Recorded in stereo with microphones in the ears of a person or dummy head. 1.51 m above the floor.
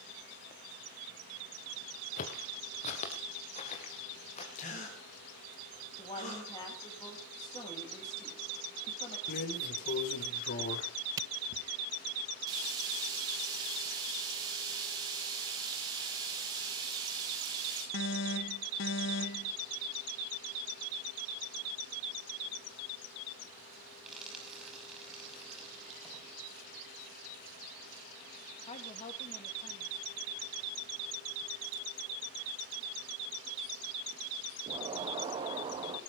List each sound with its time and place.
2.2 s footsteps: 45° left (ahead or behind), 2.5 m; by 4.5 s 40° left (ahead or behind), 3.5 m
4.5 s a gasp: 40° left (ahead or behind), 6 m
6.0 s a woman speaking: 25° left (ahead or behind), 9 m
9.3 s a drawer: 55° left (ahead or behind), 2.5 m
11.2 s a camera shutter: 20° right (ahead or behind), 0.5 m
12.5 s frying: 25° right (ahead or behind), 7.5 m
17.9 s an alarm: 75° left (ahead or behind), 2.5 m
24.1 s frying: 5° right (ahead or behind), 6 m
28.7 s a woman speaking: 35° left (ahead or behind), 3 m
34.7 s an explosion: 30° right (ahead or behind), 2 m